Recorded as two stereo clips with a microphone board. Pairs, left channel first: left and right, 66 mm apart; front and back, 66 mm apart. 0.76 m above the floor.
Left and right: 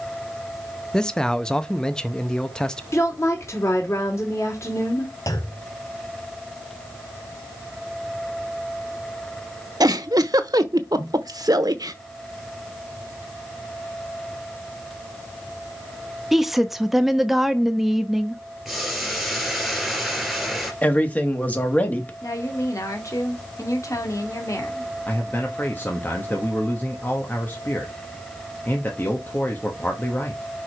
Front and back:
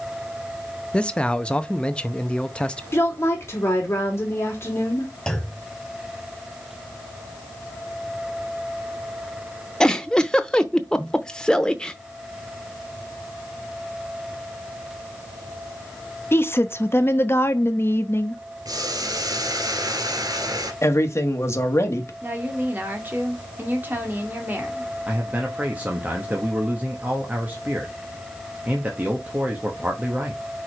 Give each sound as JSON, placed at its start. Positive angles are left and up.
{"t": 0.9, "sound": "a man speaking", "azimuth_deg": 30, "distance_m": 0.6}
{"t": 2.9, "sound": "a woman speaking", "azimuth_deg": 45, "distance_m": 2.5}
{"t": 5.3, "sound": "a clunk", "azimuth_deg": 80, "distance_m": 1.0}
{"t": 9.8, "sound": "a giggle", "azimuth_deg": -80, "distance_m": 0.7}
{"t": 16.3, "sound": "a woman speaking", "azimuth_deg": -5, "distance_m": 0.7}
{"t": 18.6, "sound": "boiling", "azimuth_deg": 180, "distance_m": 2.0}
{"t": 20.8, "sound": "a man speaking", "azimuth_deg": 30, "distance_m": 1.3}
{"t": 22.2, "sound": "a woman speaking", "azimuth_deg": 120, "distance_m": 1.9}
{"t": 25.1, "sound": "a man speaking", "azimuth_deg": 130, "distance_m": 1.2}